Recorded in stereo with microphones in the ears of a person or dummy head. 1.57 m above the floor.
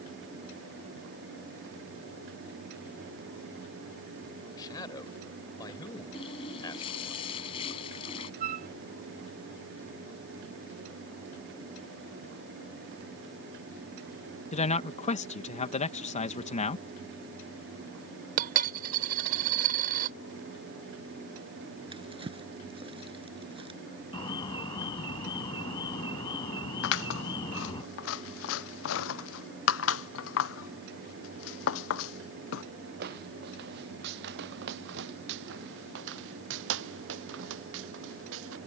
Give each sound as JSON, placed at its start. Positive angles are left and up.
{"t": 4.6, "sound": "a man speaking", "side_deg": 25}
{"t": 6.1, "sound": "a running tap", "side_deg": 35}
{"t": 8.4, "sound": "a flute", "side_deg": -45}
{"t": 14.5, "sound": "a man speaking", "side_deg": 35}
{"t": 18.4, "sound": "a dropped coin", "side_deg": -50}
{"t": 21.9, "sound": "a drawer", "side_deg": -25}
{"t": 24.1, "sound": "an alarm", "side_deg": 20}
{"t": 26.8, "sound": "scissors", "side_deg": 75}
{"t": 33.0, "sound": "footsteps", "side_deg": -60}